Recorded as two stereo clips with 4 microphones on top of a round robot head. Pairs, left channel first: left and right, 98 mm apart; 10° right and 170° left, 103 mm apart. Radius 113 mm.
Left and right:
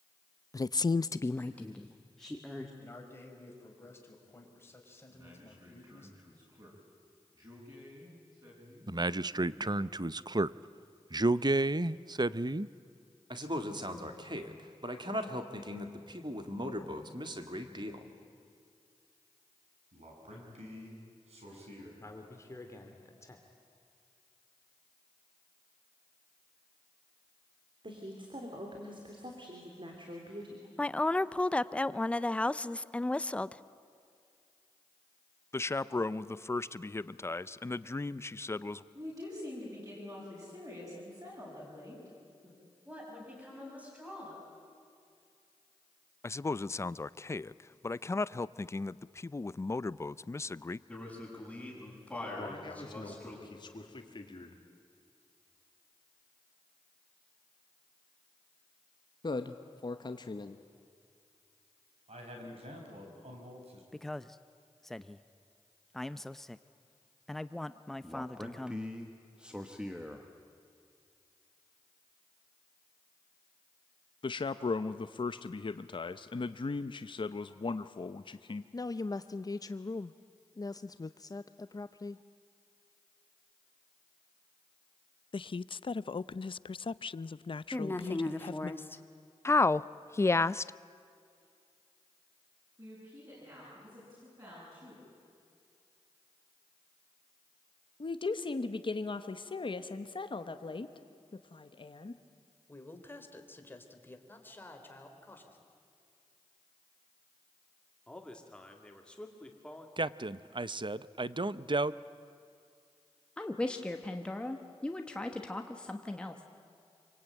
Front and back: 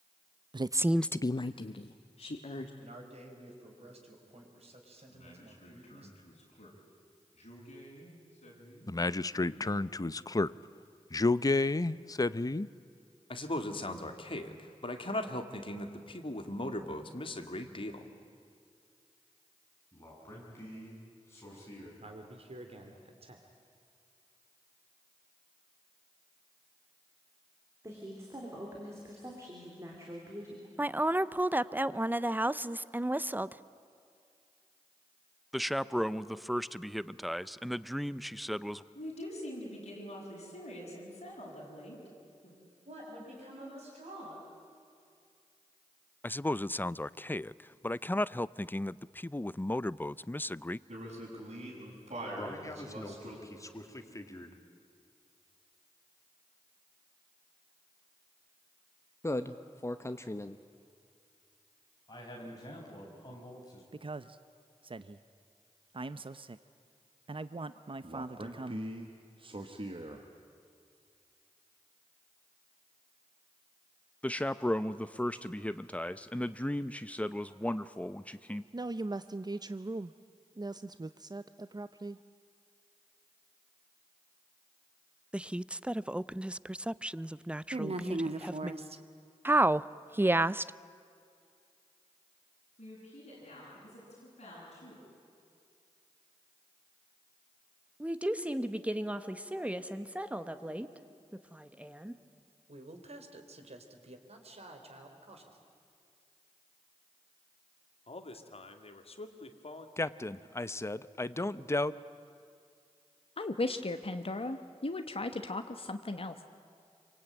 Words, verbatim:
But it seems to be my duty, she urged. In our day, we have progressed to a point where such sentiments have weakness. The magistrate turned to his clerk. Joguet, said he. I suppose it sounds archaic, but I cannot help thinking that the people with motorboats miss a great deal. I will be here again at ten. The heats that have opened his perception of natural beauty. My owner pulled up at one of the houses and whistled. The chaperone was the first to be hypnotized, and the dream, she said, was, "We do seem to be getting awfully serious and settled of late. What would become of us Straw?" I suppose it sounds archaic, but I cannot help thinking that the people with motorboats miss a great... There was a gleam of fire in the celestial he swiftly figured. Good for countrymen. I have an example of Humboldt's... Because, said he, I am so sick, and I want my father to come. Sorcier. The chaperone was the first to be hypnotized, and the dream, she said, was wonderful when she came. Now you must engage her room, Nelson Smith said abruptly. The heats that have opened his perceptions of natural beauty have made... How? He asked. We repeat it now because it's profound truth. We do seem to be getting awfully serious and settled of late, replied Anne. We will test it, suggested the... Not shy, child. Cautious. All this time, they were swiftly falling... Captain, I said, I don't doubt... I wish, dear Pandora, you would try to talk of something else.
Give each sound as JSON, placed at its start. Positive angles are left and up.
{"t": 0.5, "sound": "a woman speaking", "azimuth_deg": 140, "distance_m": 0.7}
{"t": 2.8, "sound": "a man speaking", "azimuth_deg": 155, "distance_m": 5.5}
{"t": 5.1, "sound": "a man speaking", "azimuth_deg": -35, "distance_m": 8.0}
{"t": 8.9, "sound": "a man speaking", "azimuth_deg": -55, "distance_m": 0.5}
{"t": 13.3, "sound": "a man speaking", "azimuth_deg": -45, "distance_m": 1.9}
{"t": 19.9, "sound": "a man speaking", "azimuth_deg": -75, "distance_m": 7.5}
{"t": 22.0, "sound": "a man speaking", "azimuth_deg": 150, "distance_m": 2.5}
{"t": 27.8, "sound": "a woman speaking", "azimuth_deg": -125, "distance_m": 3.5}
{"t": 30.8, "sound": "a woman speaking", "azimuth_deg": 145, "distance_m": 0.7}
{"t": 35.5, "sound": "a man speaking", "azimuth_deg": 85, "distance_m": 0.7}
{"t": 39.0, "sound": "a woman speaking", "azimuth_deg": -30, "distance_m": 7.5}
{"t": 42.9, "sound": "a woman speaking", "azimuth_deg": -165, "distance_m": 7.0}
{"t": 46.2, "sound": "a man speaking", "azimuth_deg": 55, "distance_m": 0.5}
{"t": 50.9, "sound": "a man speaking", "azimuth_deg": 170, "distance_m": 7.0}
{"t": 52.4, "sound": "a man speaking", "azimuth_deg": 50, "distance_m": 2.0}
{"t": 59.2, "sound": "a man speaking", "azimuth_deg": 55, "distance_m": 0.9}
{"t": 62.1, "sound": "a man speaking", "azimuth_deg": -65, "distance_m": 4.5}
{"t": 63.9, "sound": "a man speaking", "azimuth_deg": 175, "distance_m": 0.7}
{"t": 68.0, "sound": "a man speaking", "azimuth_deg": -170, "distance_m": 1.6}
{"t": 74.2, "sound": "a man speaking", "azimuth_deg": 70, "distance_m": 0.6}
{"t": 78.7, "sound": "a woman speaking", "azimuth_deg": 130, "distance_m": 0.7}
{"t": 85.3, "sound": "a woman speaking", "azimuth_deg": 95, "distance_m": 0.6}
{"t": 87.7, "sound": "a woman speaking", "azimuth_deg": 160, "distance_m": 1.6}
{"t": 89.5, "sound": "a woman speaking", "azimuth_deg": 120, "distance_m": 0.5}
{"t": 92.8, "sound": "a woman speaking", "azimuth_deg": -35, "distance_m": 9.0}
{"t": 98.0, "sound": "a woman speaking", "azimuth_deg": 95, "distance_m": 1.2}
{"t": 102.7, "sound": "a woman speaking", "azimuth_deg": 160, "distance_m": 3.0}
{"t": 104.3, "sound": "a man speaking", "azimuth_deg": 160, "distance_m": 4.0}
{"t": 108.1, "sound": "a man speaking", "azimuth_deg": 10, "distance_m": 2.0}
{"t": 110.0, "sound": "a man speaking", "azimuth_deg": -70, "distance_m": 0.6}
{"t": 113.4, "sound": "a woman speaking", "azimuth_deg": 10, "distance_m": 1.1}